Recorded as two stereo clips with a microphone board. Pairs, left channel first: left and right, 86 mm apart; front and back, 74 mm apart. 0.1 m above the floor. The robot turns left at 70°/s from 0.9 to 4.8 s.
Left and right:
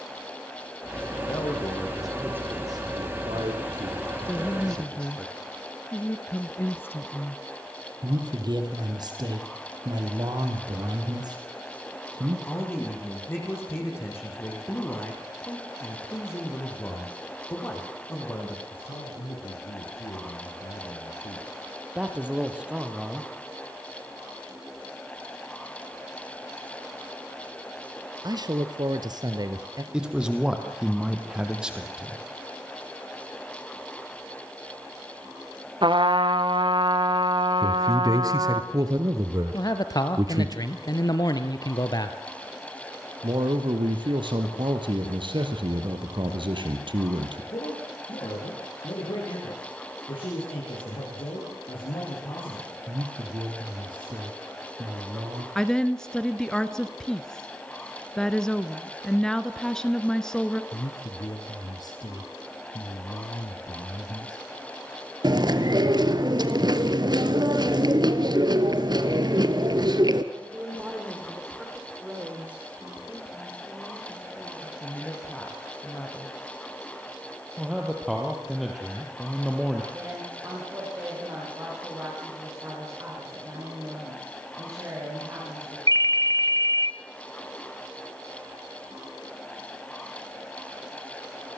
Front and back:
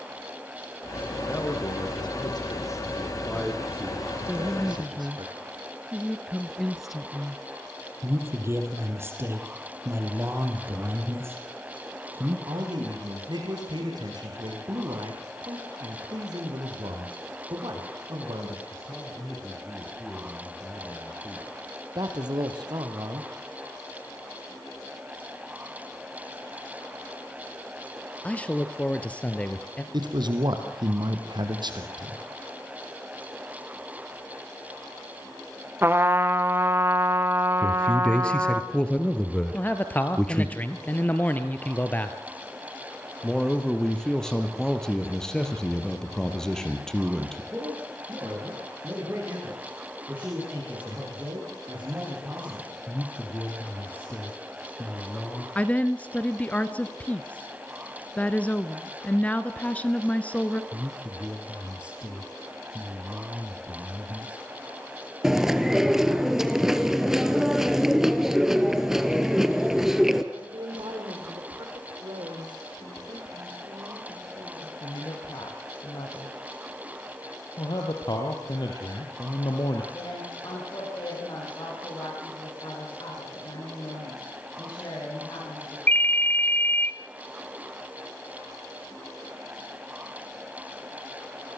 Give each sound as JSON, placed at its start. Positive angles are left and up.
{"t": 1.3, "sound": "a man speaking", "azimuth_deg": 55, "distance_m": 5.0}
{"t": 4.3, "sound": "a woman speaking", "azimuth_deg": 135, "distance_m": 1.1}
{"t": 8.0, "sound": "a man speaking", "azimuth_deg": -125, "distance_m": 3.5}
{"t": 12.5, "sound": "a man speaking", "azimuth_deg": 155, "distance_m": 6.0}
{"t": 18.7, "sound": "a man speaking", "azimuth_deg": 80, "distance_m": 6.5}
{"t": 21.9, "sound": "a man speaking", "azimuth_deg": -165, "distance_m": 2.5}
{"t": 28.2, "sound": "a man speaking", "azimuth_deg": -70, "distance_m": 1.8}
{"t": 29.9, "sound": "a man speaking", "azimuth_deg": -170, "distance_m": 3.0}
{"t": 35.8, "sound": "a trumpet", "azimuth_deg": -120, "distance_m": 2.0}
{"t": 37.6, "sound": "a man speaking", "azimuth_deg": -70, "distance_m": 1.6}
{"t": 39.5, "sound": "a man speaking", "azimuth_deg": 60, "distance_m": 1.6}
{"t": 43.2, "sound": "a man speaking", "azimuth_deg": -80, "distance_m": 3.5}
{"t": 47.5, "sound": "a man speaking", "azimuth_deg": 110, "distance_m": 9.0}
{"t": 52.9, "sound": "a man speaking", "azimuth_deg": -65, "distance_m": 3.5}
{"t": 55.5, "sound": "a woman speaking", "azimuth_deg": 20, "distance_m": 1.1}
{"t": 60.7, "sound": "a man speaking", "azimuth_deg": 110, "distance_m": 2.0}
{"t": 65.2, "sound": "chewing", "azimuth_deg": -100, "distance_m": 1.2}
{"t": 70.3, "sound": "a woman speaking", "azimuth_deg": -165, "distance_m": 7.5}
{"t": 74.8, "sound": "a woman speaking", "azimuth_deg": 20, "distance_m": 3.5}
{"t": 77.6, "sound": "a man speaking", "azimuth_deg": -5, "distance_m": 3.0}
{"t": 79.9, "sound": "a woman speaking", "azimuth_deg": -35, "distance_m": 10.0}
{"t": 85.9, "sound": "a ringtone", "azimuth_deg": 55, "distance_m": 0.8}